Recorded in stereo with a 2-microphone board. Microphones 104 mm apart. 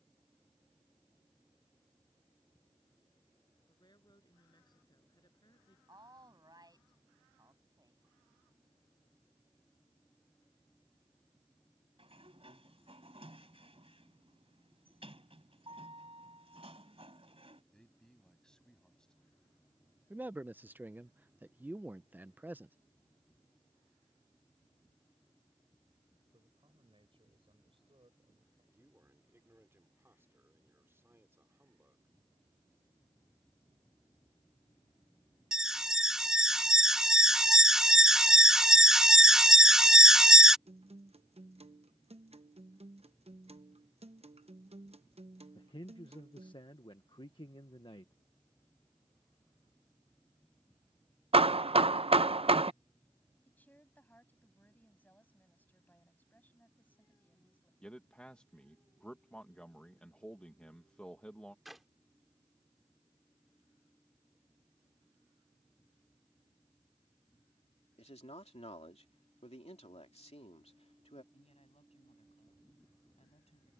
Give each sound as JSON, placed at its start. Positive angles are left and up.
{"t": 3.7, "sound": "a woman speaking", "side_deg": 45}
{"t": 5.9, "sound": "a woman speaking", "side_deg": -40}
{"t": 12.0, "sound": "a sliding door", "side_deg": -65}
{"t": 17.7, "sound": "a man speaking", "side_deg": 5}
{"t": 20.1, "sound": "a man speaking", "side_deg": -15}
{"t": 26.3, "sound": "a man speaking", "side_deg": -60}
{"t": 28.7, "sound": "a man speaking", "side_deg": -25}
{"t": 35.5, "sound": "an alarm", "side_deg": -5}
{"t": 40.7, "sound": "a guitar", "side_deg": -80}
{"t": 45.5, "sound": "a man speaking", "side_deg": 50}
{"t": 51.3, "sound": "hammering", "side_deg": -65}
{"t": 53.5, "sound": "a woman speaking", "side_deg": 15}
{"t": 57.8, "sound": "a man speaking", "side_deg": 10}
{"t": 61.6, "sound": "a clap", "side_deg": 0}
{"t": 68.0, "sound": "a man speaking", "side_deg": 85}
{"t": 71.3, "sound": "a woman speaking", "side_deg": 90}